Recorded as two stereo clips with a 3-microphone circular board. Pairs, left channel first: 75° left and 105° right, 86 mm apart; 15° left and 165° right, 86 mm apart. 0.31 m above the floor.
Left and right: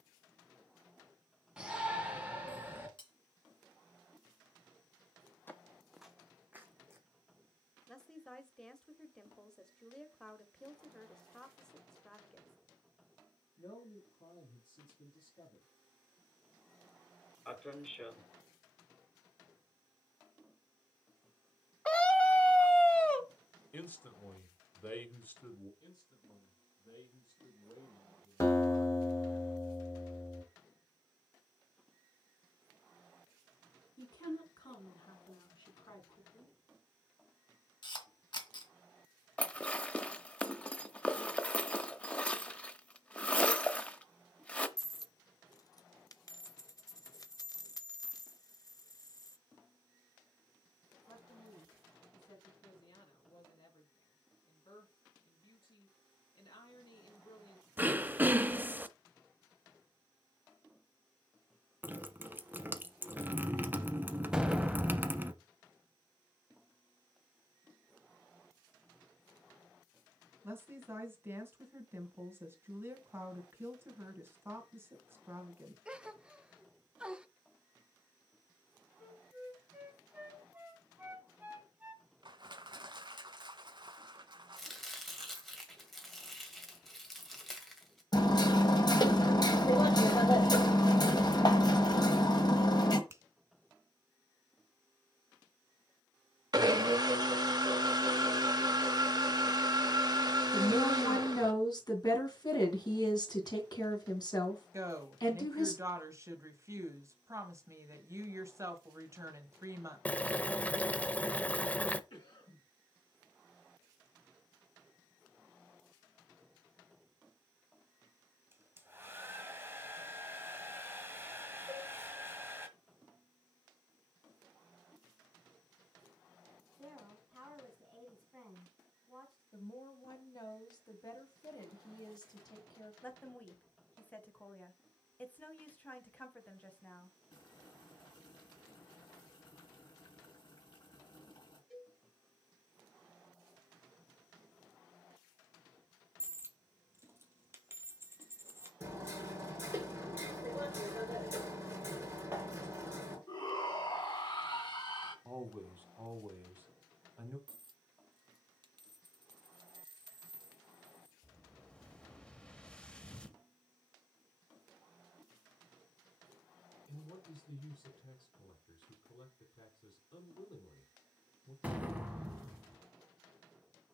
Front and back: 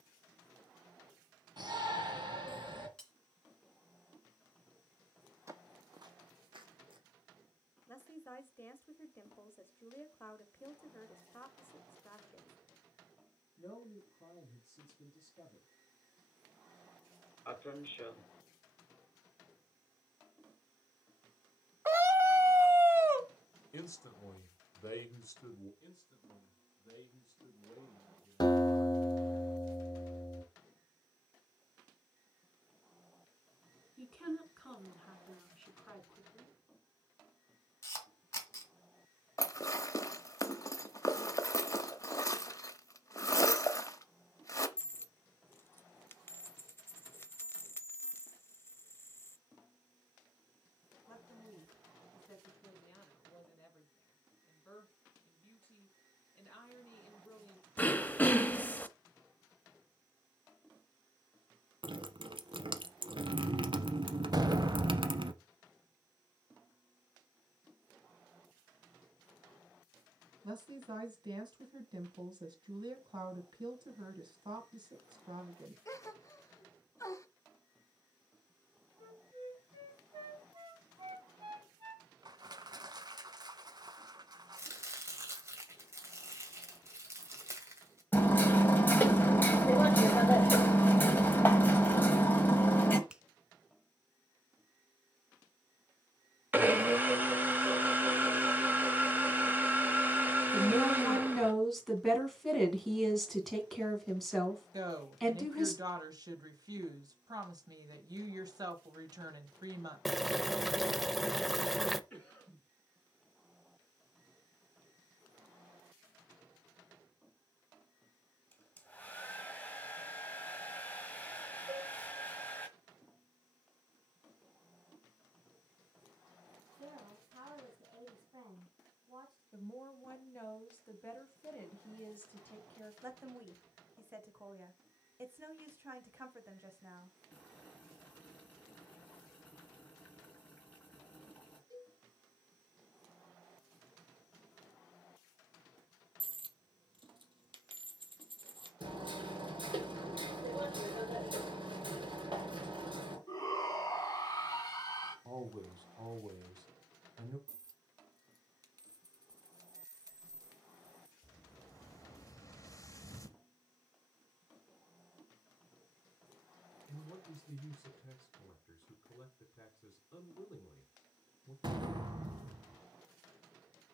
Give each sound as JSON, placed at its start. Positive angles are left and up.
{"t": 1.6, "sound": "a shout", "azimuth_deg": 175, "distance_m": 2.5}
{"t": 3.0, "sound": "cutlery clinking", "azimuth_deg": 95, "distance_m": 2.0}
{"t": 5.5, "sound": "footsteps", "azimuth_deg": 140, "distance_m": 0.8}
{"t": 7.9, "sound": "a woman speaking", "azimuth_deg": 5, "distance_m": 1.2}
{"t": 13.6, "sound": "a man speaking", "azimuth_deg": 75, "distance_m": 2.5}
{"t": 17.4, "sound": "a man speaking", "azimuth_deg": 5, "distance_m": 1.4}
{"t": 21.9, "sound": "a scream", "azimuth_deg": 145, "distance_m": 1.2}
{"t": 23.7, "sound": "a man speaking", "azimuth_deg": 25, "distance_m": 1.2}
{"t": 25.8, "sound": "a man speaking", "azimuth_deg": 60, "distance_m": 3.0}
{"t": 28.4, "sound": "a guitar", "azimuth_deg": 30, "distance_m": 1.2}
{"t": 34.0, "sound": "a woman speaking", "azimuth_deg": 105, "distance_m": 4.0}
{"t": 37.8, "sound": "a camera shutter", "azimuth_deg": 65, "distance_m": 1.9}
{"t": 39.4, "sound": "dishes clattering", "azimuth_deg": 10, "distance_m": 0.8}
{"t": 44.8, "sound": "a dropped coin", "azimuth_deg": 65, "distance_m": 0.6}
{"t": 51.1, "sound": "a woman speaking", "azimuth_deg": 100, "distance_m": 4.0}
{"t": 52.6, "sound": "a woman speaking", "azimuth_deg": 85, "distance_m": 3.0}
{"t": 57.8, "sound": "throat clearing", "azimuth_deg": -45, "distance_m": 0.6}
{"t": 61.8, "sound": "dripping", "azimuth_deg": -170, "distance_m": 0.9}
{"t": 64.3, "sound": "an explosion", "azimuth_deg": 175, "distance_m": 0.8}
{"t": 70.4, "sound": "a woman speaking", "azimuth_deg": -165, "distance_m": 2.5}
{"t": 75.8, "sound": "a gasp", "azimuth_deg": -25, "distance_m": 0.7}
{"t": 79.0, "sound": "a flute", "azimuth_deg": -175, "distance_m": 3.0}
{"t": 82.2, "sound": "crushing", "azimuth_deg": -130, "distance_m": 0.7}
{"t": 84.6, "sound": "chopping", "azimuth_deg": 160, "distance_m": 1.9}
{"t": 88.1, "sound": "hammering", "azimuth_deg": 75, "distance_m": 1.3}
{"t": 93.1, "sound": "a finger snap", "azimuth_deg": -95, "distance_m": 0.8}
{"t": 96.5, "sound": "a blender", "azimuth_deg": -100, "distance_m": 1.0}
{"t": 100.5, "sound": "a woman speaking", "azimuth_deg": 105, "distance_m": 2.5}
{"t": 104.7, "sound": "a woman speaking", "azimuth_deg": -150, "distance_m": 1.5}
{"t": 110.0, "sound": "boiling", "azimuth_deg": 110, "distance_m": 0.6}
{"t": 112.1, "sound": "a cough", "azimuth_deg": 90, "distance_m": 3.5}
{"t": 118.5, "sound": "a hair dryer", "azimuth_deg": -50, "distance_m": 1.3}
{"t": 121.7, "sound": "a cowbell", "azimuth_deg": -160, "distance_m": 3.0}
{"t": 126.8, "sound": "a woman speaking", "azimuth_deg": 175, "distance_m": 2.0}
{"t": 129.5, "sound": "a woman speaking", "azimuth_deg": 75, "distance_m": 2.0}
{"t": 133.0, "sound": "a woman speaking", "azimuth_deg": 140, "distance_m": 1.6}
{"t": 137.3, "sound": "boiling", "azimuth_deg": 85, "distance_m": 4.0}
{"t": 141.7, "sound": "a cowbell", "azimuth_deg": 165, "distance_m": 2.0}
{"t": 146.2, "sound": "a dropped coin", "azimuth_deg": -165, "distance_m": 1.2}
{"t": 148.8, "sound": "hammering", "azimuth_deg": -165, "distance_m": 3.0}
{"t": 153.3, "sound": "a shout", "azimuth_deg": 55, "distance_m": 2.0}
{"t": 155.2, "sound": "a man speaking", "azimuth_deg": -170, "distance_m": 1.8}
{"t": 157.5, "sound": "a dropped coin", "azimuth_deg": -125, "distance_m": 1.3}
{"t": 161.2, "sound": "an explosion", "azimuth_deg": 5, "distance_m": 0.7}
{"t": 166.9, "sound": "a man speaking", "azimuth_deg": 65, "distance_m": 3.0}
{"t": 171.6, "sound": "an explosion", "azimuth_deg": -175, "distance_m": 1.4}